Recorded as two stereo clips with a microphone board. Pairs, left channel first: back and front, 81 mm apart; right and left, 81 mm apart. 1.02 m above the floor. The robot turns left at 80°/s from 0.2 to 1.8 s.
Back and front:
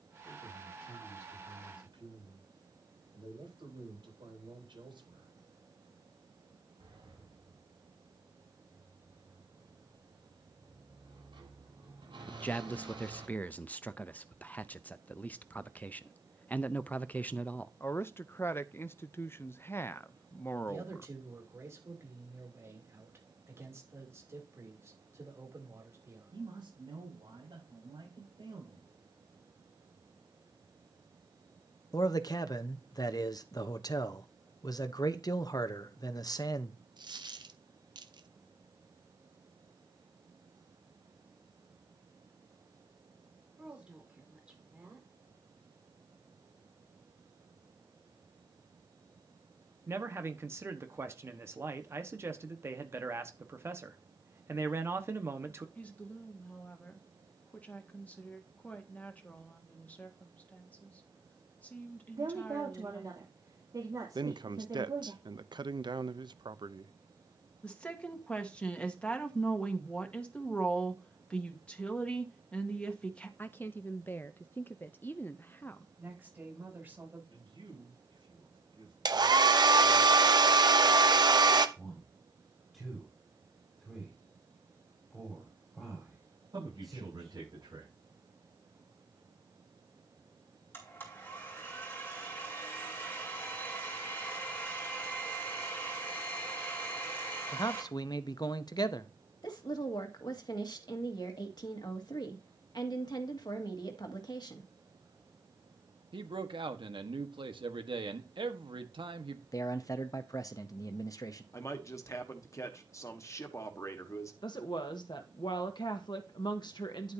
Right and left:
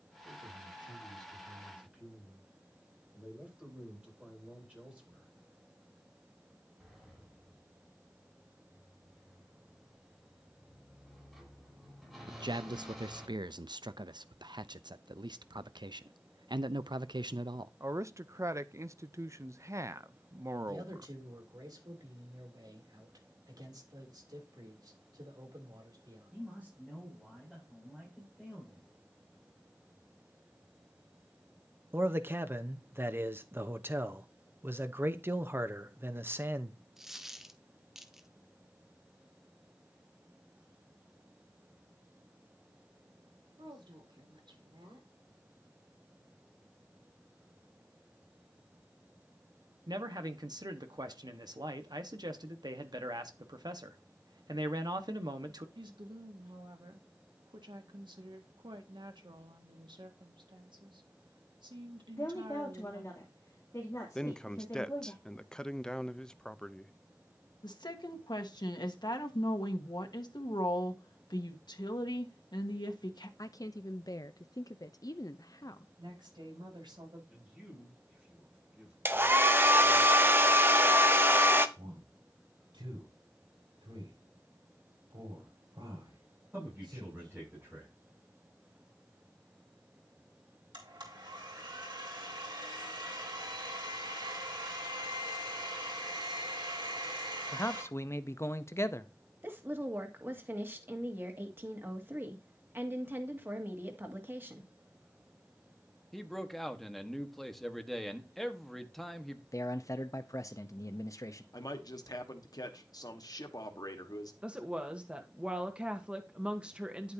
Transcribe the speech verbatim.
It wasn't tedious to him and to Coon. They left the room to find lunch elsewhere. Jabbed us with their spears and struck at us with the hatchets at the least provocation, and at no provocation at all. Aristocratic institutions have, moreover. The other two were gracefully beating their way out against the stiff breeze to the open waters beyond. We must know why the Homelight had failed them. The floor of the cabin, that is, the hotel, was a great deal harder than the sand Girls don't care much for that. Never having considered the question in this light, I suggested that they had better ask the professor, and they ran off in a moment to his gloom, however, which I considered quite natural under the circumstances. Seemed they only bowed to one another. They did not then speak. Then comes debt and the cutting down of his property. The second question is that of knowing what is the role, the utility, and the efficacy. I can't even bear to think of it, even in the house. Next day, Mother saw the... And you, if you give... One, two, three, four, five. How about you children take the tray? Perhaps we may be going together. This little work was finished in the year eighteen oh three and intended for immediate publication. He broke out in a new place every day, and every time he... They are unfettered by precedent in the administration. I might just happen to catch some ship operator who is... Thus it was that, while a Catholic, amongst her intimate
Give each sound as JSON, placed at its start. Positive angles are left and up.
{"t": 0.2, "sound": "a man speaking", "azimuth_deg": 140, "distance_m": 8.5}
{"t": 6.8, "sound": "a sliding door", "azimuth_deg": 0, "distance_m": 7.0}
{"t": 12.3, "sound": "a man speaking", "azimuth_deg": 110, "distance_m": 0.6}
{"t": 17.8, "sound": "a man speaking", "azimuth_deg": 130, "distance_m": 0.6}
{"t": 20.7, "sound": "a man speaking", "azimuth_deg": 55, "distance_m": 3.0}
{"t": 26.3, "sound": "a man speaking", "azimuth_deg": 15, "distance_m": 5.5}
{"t": 31.9, "sound": "a man speaking", "azimuth_deg": 150, "distance_m": 0.9}
{"t": 37.0, "sound": "a dropped coin", "azimuth_deg": 5, "distance_m": 0.9}
{"t": 43.6, "sound": "a woman speaking", "azimuth_deg": 75, "distance_m": 5.0}
{"t": 49.9, "sound": "a man speaking", "azimuth_deg": 60, "distance_m": 1.4}
{"t": 55.8, "sound": "a woman speaking", "azimuth_deg": 110, "distance_m": 1.9}
{"t": 62.1, "sound": "a woman speaking", "azimuth_deg": -35, "distance_m": 2.5}
{"t": 64.2, "sound": "a man speaking", "azimuth_deg": -10, "distance_m": 0.6}
{"t": 67.6, "sound": "a woman speaking", "azimuth_deg": -105, "distance_m": 1.4}
{"t": 73.4, "sound": "a woman speaking", "azimuth_deg": -120, "distance_m": 0.6}
{"t": 76.0, "sound": "a woman speaking", "azimuth_deg": 65, "distance_m": 7.5}
{"t": 77.3, "sound": "a man speaking", "azimuth_deg": 20, "distance_m": 8.5}
{"t": 79.0, "sound": "a hair dryer", "azimuth_deg": 30, "distance_m": 0.8}
{"t": 81.8, "sound": "a man speaking", "azimuth_deg": 90, "distance_m": 5.0}
{"t": 86.5, "sound": "a man speaking", "azimuth_deg": 30, "distance_m": 7.0}
{"t": 90.7, "sound": "a blender", "azimuth_deg": 115, "distance_m": 4.5}
{"t": 97.5, "sound": "a man speaking", "azimuth_deg": -145, "distance_m": 0.7}
{"t": 99.4, "sound": "a woman speaking", "azimuth_deg": 150, "distance_m": 1.9}
{"t": 106.1, "sound": "a man speaking", "azimuth_deg": -5, "distance_m": 1.4}
{"t": 109.5, "sound": "a man speaking", "azimuth_deg": -135, "distance_m": 0.8}
{"t": 111.5, "sound": "a man speaking", "azimuth_deg": -130, "distance_m": 1.5}
{"t": 114.4, "sound": "a woman speaking", "azimuth_deg": 165, "distance_m": 1.2}